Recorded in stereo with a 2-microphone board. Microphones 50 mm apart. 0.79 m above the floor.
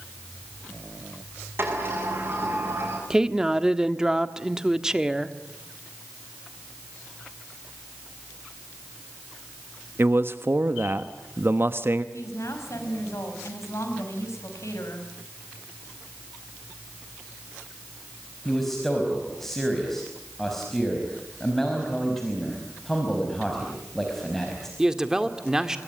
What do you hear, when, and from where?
1.6 s a sliding door: 50° right (ahead or behind), 7.5 m
3.1 s a woman speaking: 10° right (ahead or behind), 1.3 m
10.0 s a man speaking: 45° right (ahead or behind), 1.2 m
12.1 s a woman speaking: 75° left (ahead or behind), 6 m
18.4 s a man speaking: 5° left (ahead or behind), 5 m
24.8 s a man speaking: 10° right (ahead or behind), 1.9 m